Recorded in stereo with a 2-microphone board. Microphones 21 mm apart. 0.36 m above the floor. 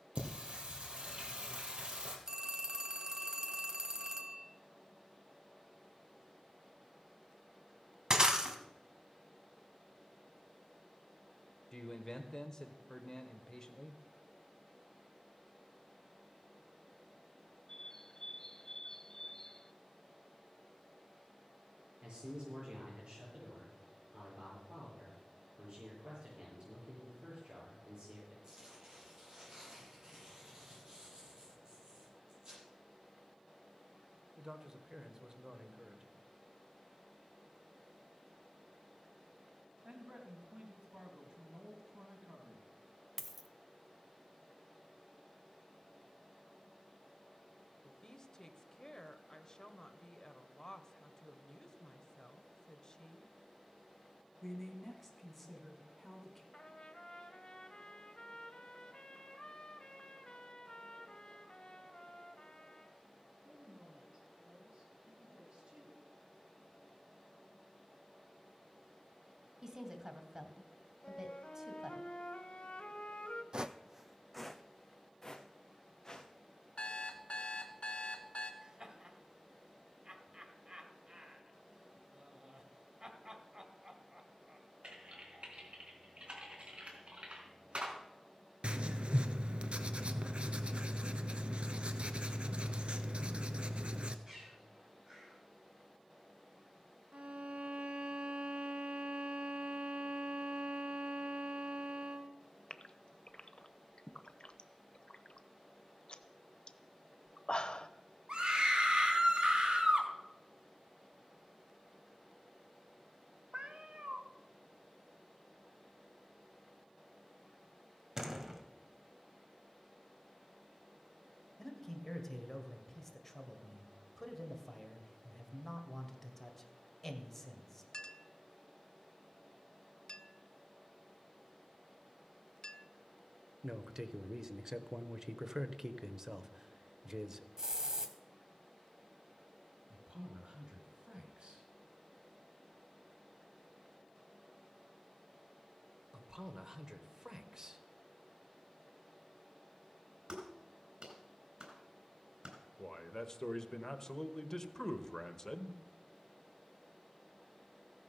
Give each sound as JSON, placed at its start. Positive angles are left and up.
{"t": 0.1, "sound": "singing", "side_deg": -65, "distance_m": 2.5}
{"t": 2.3, "sound": "a phone ringing", "side_deg": -25, "distance_m": 1.6}
{"t": 8.1, "sound": "breaking glass", "side_deg": -35, "distance_m": 1.7}
{"t": 11.7, "sound": "a man speaking", "side_deg": 30, "distance_m": 0.9}
{"t": 17.7, "sound": "a bird", "side_deg": 25, "distance_m": 0.5}
{"t": 22.0, "sound": "a man speaking", "side_deg": -60, "distance_m": 8.0}
{"t": 28.4, "sound": "tearing paper", "side_deg": -35, "distance_m": 8.0}
{"t": 34.4, "sound": "a man speaking", "side_deg": -30, "distance_m": 1.2}
{"t": 39.8, "sound": "a man speaking", "side_deg": -60, "distance_m": 3.0}
{"t": 43.2, "sound": "a dropped coin", "side_deg": -5, "distance_m": 1.0}
{"t": 47.8, "sound": "a woman speaking", "side_deg": 30, "distance_m": 1.1}
{"t": 54.4, "sound": "a man speaking", "side_deg": 5, "distance_m": 3.0}
{"t": 56.5, "sound": "a trumpet", "side_deg": 50, "distance_m": 1.3}
{"t": 63.4, "sound": "a woman speaking", "side_deg": -65, "distance_m": 3.5}
{"t": 69.6, "sound": "a woman speaking", "side_deg": -30, "distance_m": 2.0}
{"t": 71.0, "sound": "a flute", "side_deg": 70, "distance_m": 1.1}
{"t": 73.5, "sound": "footsteps", "side_deg": -45, "distance_m": 0.7}
{"t": 76.8, "sound": "an alarm clock", "side_deg": 75, "distance_m": 1.5}
{"t": 78.6, "sound": "laughter", "side_deg": -40, "distance_m": 2.5}
{"t": 84.8, "sound": "typing on a keyboard", "side_deg": -75, "distance_m": 3.5}
{"t": 88.6, "sound": "writing", "side_deg": -65, "distance_m": 0.9}
{"t": 94.2, "sound": "a bird", "side_deg": -30, "distance_m": 10.0}
{"t": 97.1, "sound": "a violin", "side_deg": -80, "distance_m": 1.0}
{"t": 102.7, "sound": "a gasp", "side_deg": 50, "distance_m": 0.8}
{"t": 108.3, "sound": "a scream", "side_deg": -60, "distance_m": 3.0}
{"t": 113.5, "sound": "a cat meowing", "side_deg": -65, "distance_m": 1.3}
{"t": 118.2, "sound": "a door slam", "side_deg": -20, "distance_m": 1.7}
{"t": 121.6, "sound": "a man speaking", "side_deg": 10, "distance_m": 1.9}
{"t": 127.9, "sound": "a clink", "side_deg": 40, "distance_m": 0.7}
{"t": 133.6, "sound": "a man speaking", "side_deg": -25, "distance_m": 0.9}
{"t": 137.6, "sound": "a hiss", "side_deg": -30, "distance_m": 1.2}
{"t": 139.9, "sound": "a man speaking", "side_deg": -55, "distance_m": 3.5}
{"t": 146.1, "sound": "a man speaking", "side_deg": -30, "distance_m": 1.2}
{"t": 150.3, "sound": "a clap", "side_deg": -50, "distance_m": 3.5}
{"t": 152.8, "sound": "a man speaking", "side_deg": 25, "distance_m": 1.0}